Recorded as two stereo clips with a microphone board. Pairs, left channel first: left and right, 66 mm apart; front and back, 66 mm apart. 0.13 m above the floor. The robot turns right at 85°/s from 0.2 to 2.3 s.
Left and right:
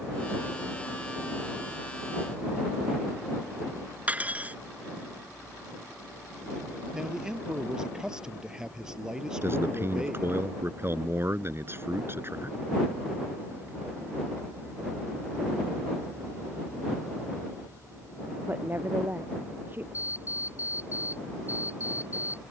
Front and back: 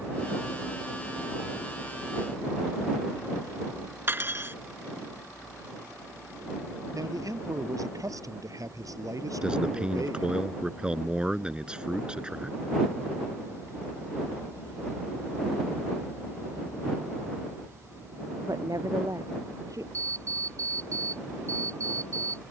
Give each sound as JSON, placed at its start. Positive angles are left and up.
{"t": 4.1, "sound": "cutlery clinking", "azimuth_deg": -145}
{"t": 6.9, "sound": "a man speaking", "azimuth_deg": -170}
{"t": 9.4, "sound": "a man speaking", "azimuth_deg": -110}
{"t": 18.5, "sound": "a woman speaking", "azimuth_deg": -150}
{"t": 19.9, "sound": "an alarm clock", "azimuth_deg": -150}